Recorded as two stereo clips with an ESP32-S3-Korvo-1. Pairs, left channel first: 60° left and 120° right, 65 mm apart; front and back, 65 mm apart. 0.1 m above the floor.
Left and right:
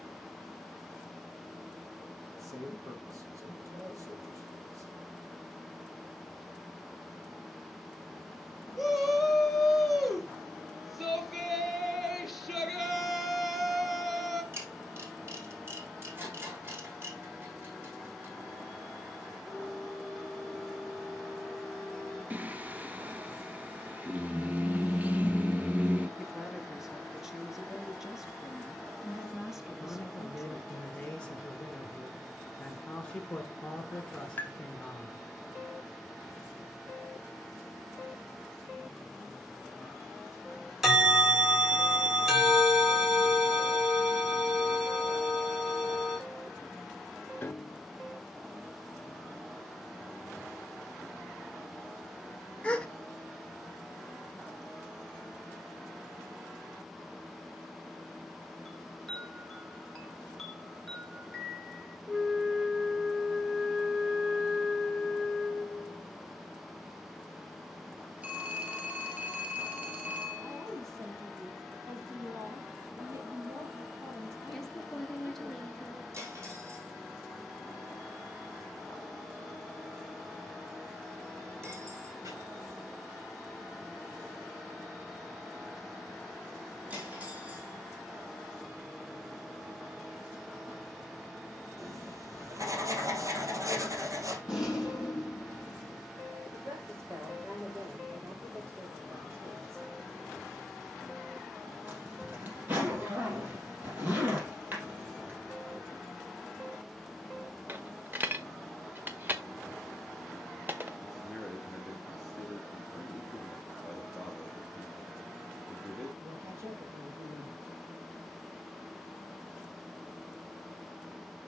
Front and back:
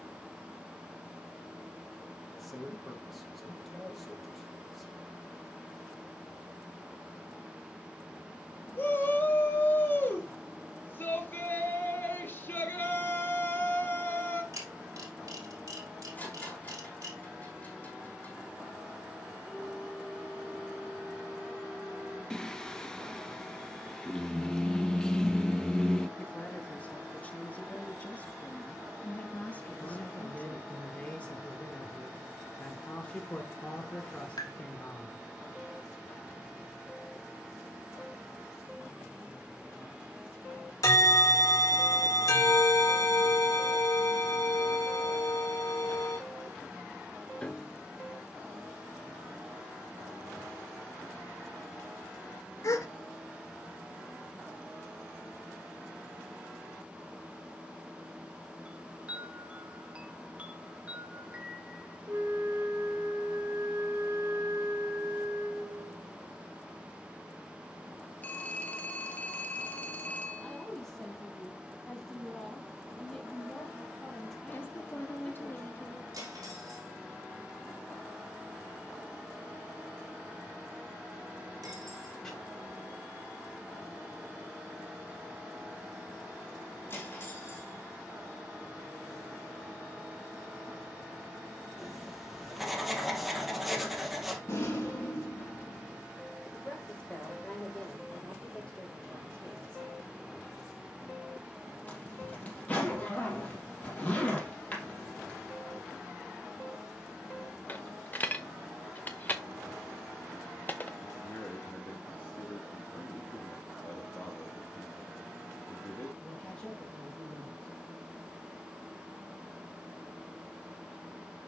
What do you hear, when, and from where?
2.3 s a man speaking: 90° right, 4 m
8.8 s a shout: 35° right, 1.8 m
14.5 s a camera shutter: 165° right, 3 m
16.1 s a rattle: 65° right, 5 m
19.4 s a flute: 10° left, 2.5 m
22.3 s singing: 75° right, 0.5 m
26.2 s a woman speaking: 45° right, 1.2 m
29.8 s a man speaking: 15° left, 1.3 m
34.4 s tapping: 5° right, 1.1 m
40.8 s a bell: 35° right, 1.3 m
47.4 s a piano: 55° left, 0.5 m
52.6 s a gasp: 5° right, 0.8 m
58.6 s a chime: 140° left, 1.3 m
62.1 s a flute: 170° left, 1.0 m
68.2 s a phone ringing: 60° right, 1.1 m
70.4 s a woman speaking: 80° right, 3 m
74.5 s a woman speaking: 20° right, 1.3 m
76.1 s cutlery clinking: 165° right, 3.5 m
82.2 s chopping: 80° right, 3.5 m
86.9 s cutlery clinking: 55° right, 3 m
91.8 s writing: 95° right, 2.0 m
94.5 s a rattle: 45° right, 2.5 m
96.5 s a woman speaking: 75° right, 5 m
101.9 s a zipper: 65° right, 3.5 m
107.7 s a dropped coin: 60° right, 0.8 m
111.0 s a man speaking: 30° right, 1.3 m
116.2 s a man speaking: 75° right, 4.5 m